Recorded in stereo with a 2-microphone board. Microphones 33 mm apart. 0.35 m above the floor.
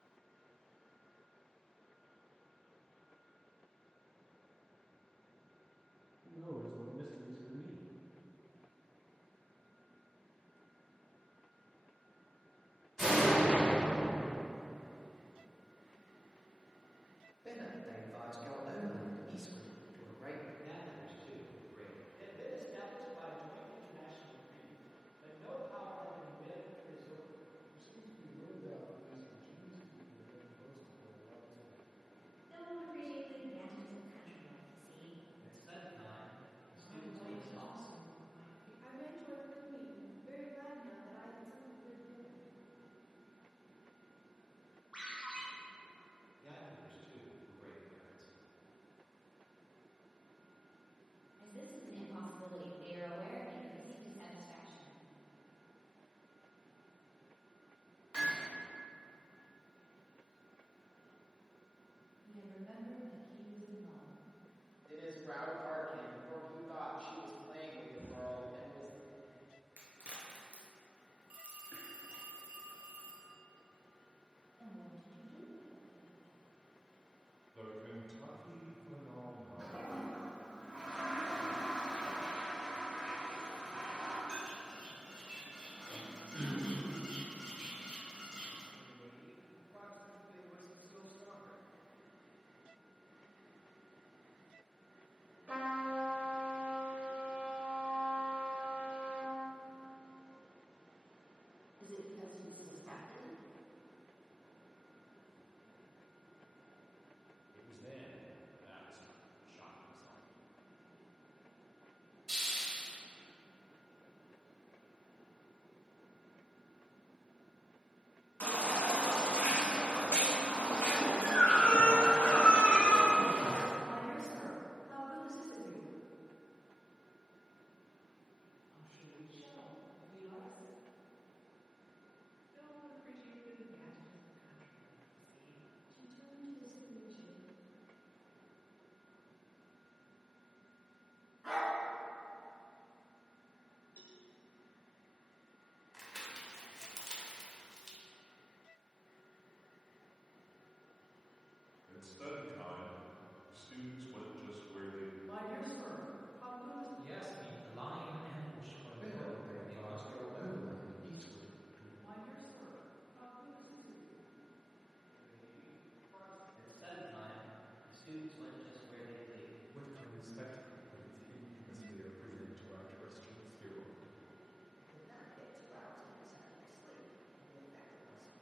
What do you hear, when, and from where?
6.2 s a man speaking: 20° right (ahead or behind), 1.8 m
13.0 s a door slam: 15° right (ahead or behind), 1.8 m
17.4 s a man speaking: 10° right (ahead or behind), 1.0 m
20.6 s a man speaking: 30° right (ahead or behind), 1.4 m
22.1 s a man speaking: 20° right (ahead or behind), 1.1 m
27.7 s a man speaking: 25° right (ahead or behind), 1.2 m
32.5 s a woman speaking: centre (ahead or behind), 1.4 m
35.4 s a man speaking: 20° right (ahead or behind), 1.4 m
36.7 s a woman speaking: 30° left (ahead or behind), 1.0 m
38.8 s a woman speaking: 20° left (ahead or behind), 0.9 m
44.9 s a ringtone: 30° right (ahead or behind), 1.8 m
46.4 s a man speaking: 15° right (ahead or behind), 1.4 m
51.4 s a woman speaking: 40° right (ahead or behind), 1.8 m
58.1 s hammering: 30° right (ahead or behind), 1.3 m
62.2 s a woman speaking: 35° right (ahead or behind), 1.7 m
64.9 s a woman speaking: 15° right (ahead or behind), 1.8 m
68.0 s an explosion: 50° left (ahead or behind), 0.8 m
69.8 s a crack: 50° right (ahead or behind), 1.0 m
71.3 s a phone ringing: 40° right (ahead or behind), 0.7 m
74.6 s a woman speaking: 15° left (ahead or behind), 1.4 m
77.5 s a man speaking: 15° left (ahead or behind), 0.8 m
79.6 s a toilet flushing: 25° right (ahead or behind), 1.0 m
84.3 s a bird: 20° right (ahead or behind), 1.3 m
88.8 s a man speaking: 40° right (ahead or behind), 1.0 m
95.5 s a trumpet: 40° right (ahead or behind), 0.6 m
101.8 s a woman speaking: 30° left (ahead or behind), 1.0 m
107.5 s a man speaking: centre (ahead or behind), 0.8 m
112.3 s a hiss: 15° right (ahead or behind), 1.0 m
118.4 s a baby crying: 45° left (ahead or behind), 1.1 m
123.8 s a woman speaking: 20° right (ahead or behind), 1.4 m
128.7 s a woman speaking: 30° right (ahead or behind), 1.8 m
132.5 s a woman speaking: 25° right (ahead or behind), 0.8 m
135.9 s a woman speaking: 35° left (ahead or behind), 0.9 m
141.4 s a dog barking: 15° right (ahead or behind), 1.0 m
144.0 s a cowbell: 55° left (ahead or behind), 0.6 m
145.9 s crumpling: 15° right (ahead or behind), 0.8 m
151.9 s a man speaking: 15° right (ahead or behind), 1.0 m
155.2 s a woman speaking: 25° right (ahead or behind), 1.1 m
157.0 s a man speaking: 20° left (ahead or behind), 1.0 m
159.0 s a man speaking: 25° right (ahead or behind), 1.0 m
162.0 s a woman speaking: 40° right (ahead or behind), 1.6 m
165.1 s a man speaking: 30° right (ahead or behind), 1.9 m
166.6 s a man speaking: 30° right (ahead or behind), 1.3 m
169.7 s a man speaking: 10° left (ahead or behind), 0.8 m
174.8 s a man speaking: 10° left (ahead or behind), 1.0 m